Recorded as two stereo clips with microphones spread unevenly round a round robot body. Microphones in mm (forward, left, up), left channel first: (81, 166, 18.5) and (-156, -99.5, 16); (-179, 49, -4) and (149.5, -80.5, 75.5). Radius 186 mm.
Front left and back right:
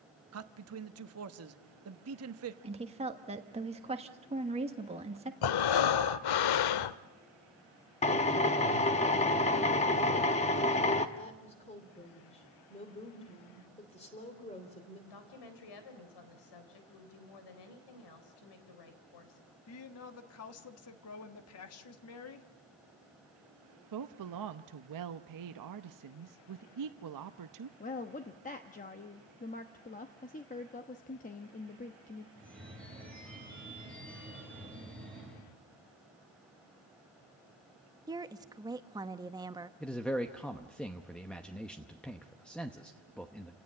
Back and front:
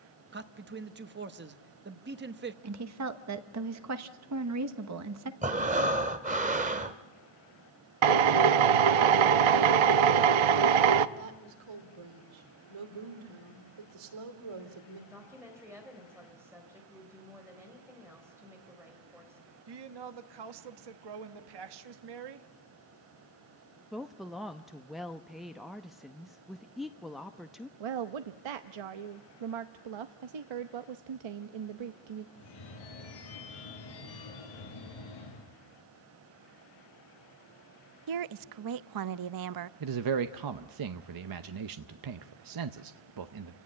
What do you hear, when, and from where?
0.3 s a man speaking: 85° right, 1.1 m
2.6 s a woman speaking: 65° right, 1.3 m
5.4 s breathing: 40° left, 0.7 m
8.0 s a drill: 25° right, 0.9 m
11.2 s a woman speaking: 25° right, 3.5 m
15.1 s a woman speaking: 65° left, 3.5 m
19.7 s a woman speaking: straight ahead, 1.5 m
23.9 s a woman speaking: 120° right, 0.8 m
27.8 s a woman speaking: 20° right, 0.8 m
32.4 s a phone ringing: 135° left, 9 m
38.1 s a woman speaking: 55° right, 0.6 m
39.8 s a man speaking: 40° right, 0.8 m